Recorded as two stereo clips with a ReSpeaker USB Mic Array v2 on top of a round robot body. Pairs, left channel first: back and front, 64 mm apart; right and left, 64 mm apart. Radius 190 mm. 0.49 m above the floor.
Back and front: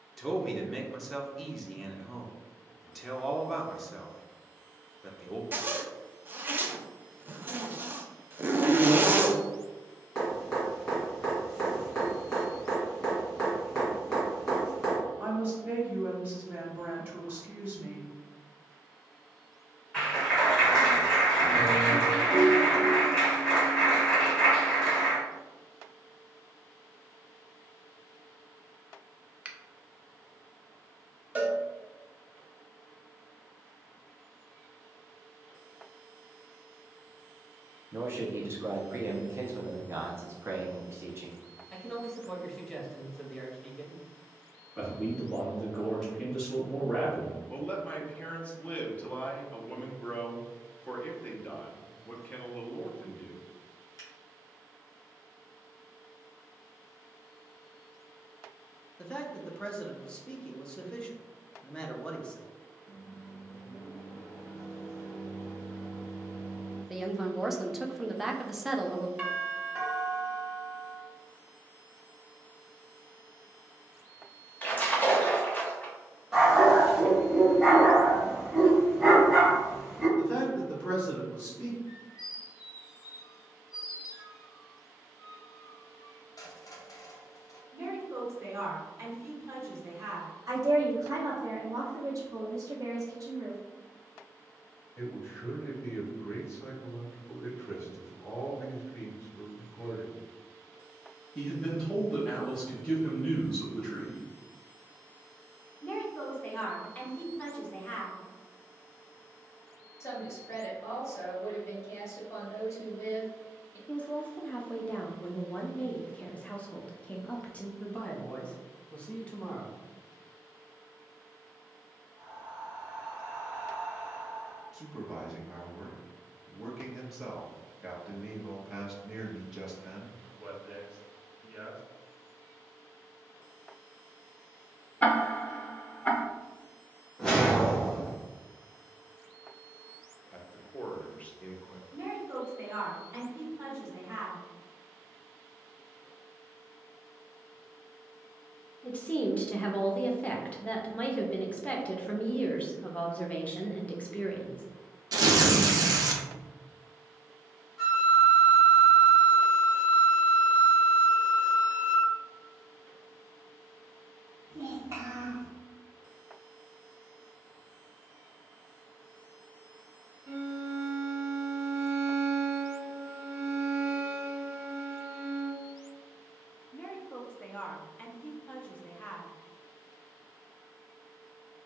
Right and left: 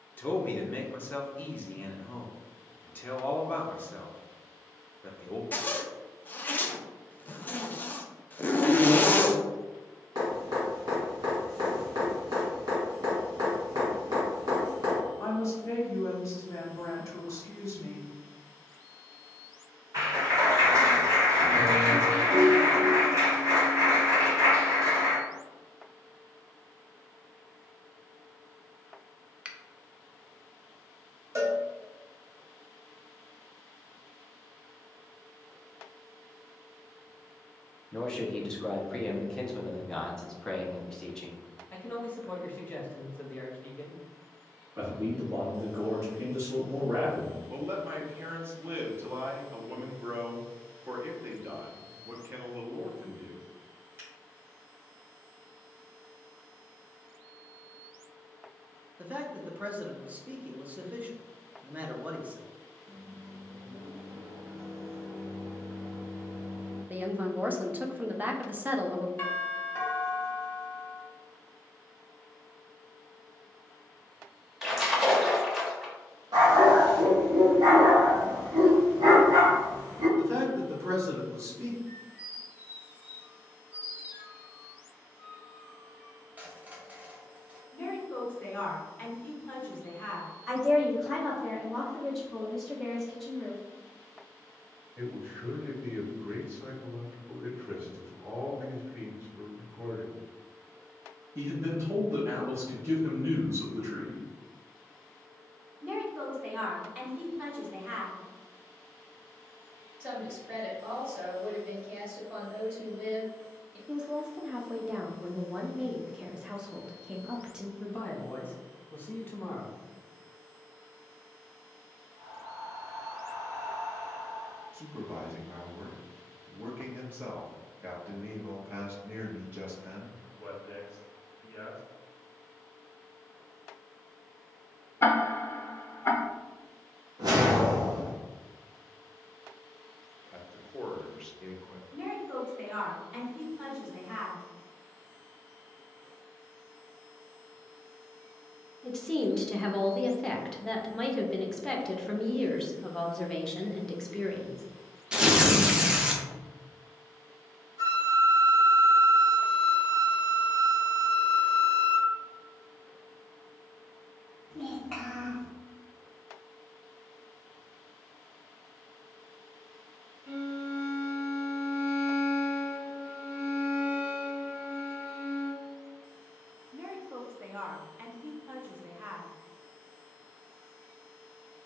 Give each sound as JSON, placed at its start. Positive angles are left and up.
{"t": 0.2, "sound": "a man speaking", "azimuth_deg": -90, "distance_m": 0.7}
{"t": 5.5, "sound": "a zipper", "azimuth_deg": -40, "distance_m": 0.6}
{"t": 10.2, "sound": "dripping", "azimuth_deg": 100, "distance_m": 1.9}
{"t": 15.2, "sound": "a woman speaking", "azimuth_deg": -55, "distance_m": 1.4}
{"t": 19.9, "sound": "a clap", "azimuth_deg": 105, "distance_m": 1.8}
{"t": 29.4, "sound": "a finger snap", "azimuth_deg": 40, "distance_m": 0.7}
{"t": 31.4, "sound": "a cowbell", "azimuth_deg": 60, "distance_m": 0.8}
{"t": 37.9, "sound": "a man speaking", "azimuth_deg": -15, "distance_m": 0.8}
{"t": 41.7, "sound": "a man speaking", "azimuth_deg": -100, "distance_m": 1.0}
{"t": 44.8, "sound": "a man speaking", "azimuth_deg": 100, "distance_m": 1.2}
{"t": 47.5, "sound": "a man speaking", "azimuth_deg": 125, "distance_m": 0.9}
{"t": 54.0, "sound": "a finger snap", "azimuth_deg": 145, "distance_m": 1.8}
{"t": 59.0, "sound": "a man speaking", "azimuth_deg": 125, "distance_m": 0.8}
{"t": 62.9, "sound": "a microwave", "azimuth_deg": 135, "distance_m": 1.8}
{"t": 66.9, "sound": "a woman speaking", "azimuth_deg": 80, "distance_m": 0.7}
{"t": 69.2, "sound": "a doorbell", "azimuth_deg": -50, "distance_m": 1.5}
{"t": 74.6, "sound": "a splash", "azimuth_deg": 170, "distance_m": 1.3}
{"t": 76.3, "sound": "a dog barking", "azimuth_deg": 85, "distance_m": 0.9}
{"t": 80.2, "sound": "a man speaking", "azimuth_deg": 115, "distance_m": 1.9}
{"t": 81.9, "sound": "a squeak", "azimuth_deg": 155, "distance_m": 0.7}
{"t": 87.7, "sound": "a woman speaking", "azimuth_deg": -35, "distance_m": 1.4}
{"t": 90.5, "sound": "a woman speaking", "azimuth_deg": -5, "distance_m": 1.3}
{"t": 95.0, "sound": "a man speaking", "azimuth_deg": 140, "distance_m": 1.9}
{"t": 101.3, "sound": "a man speaking", "azimuth_deg": 105, "distance_m": 1.1}
{"t": 105.8, "sound": "a woman speaking", "azimuth_deg": 135, "distance_m": 1.5}
{"t": 110.0, "sound": "a woman speaking", "azimuth_deg": 145, "distance_m": 1.8}
{"t": 113.9, "sound": "a woman speaking", "azimuth_deg": 150, "distance_m": 0.7}
{"t": 117.8, "sound": "a man speaking", "azimuth_deg": -120, "distance_m": 1.0}
{"t": 122.2, "sound": "breathing", "azimuth_deg": 65, "distance_m": 1.3}
{"t": 124.7, "sound": "a man speaking", "azimuth_deg": 80, "distance_m": 1.0}
{"t": 130.4, "sound": "a man speaking", "azimuth_deg": -60, "distance_m": 1.5}
{"t": 135.0, "sound": "ticking", "azimuth_deg": -120, "distance_m": 0.6}
{"t": 137.2, "sound": "a whoosh", "azimuth_deg": 100, "distance_m": 0.6}
{"t": 140.3, "sound": "a man speaking", "azimuth_deg": -155, "distance_m": 0.8}
{"t": 141.9, "sound": "a woman speaking", "azimuth_deg": 20, "distance_m": 1.6}
{"t": 148.8, "sound": "a woman speaking", "azimuth_deg": -160, "distance_m": 0.8}
{"t": 155.1, "sound": "tearing paper", "azimuth_deg": 15, "distance_m": 0.5}
{"t": 157.8, "sound": "a flute", "azimuth_deg": 90, "distance_m": 1.6}
{"t": 164.5, "sound": "a child speaking", "azimuth_deg": -10, "distance_m": 0.9}
{"t": 170.3, "sound": "a violin", "azimuth_deg": 35, "distance_m": 1.5}
{"t": 176.7, "sound": "a woman speaking", "azimuth_deg": 125, "distance_m": 0.7}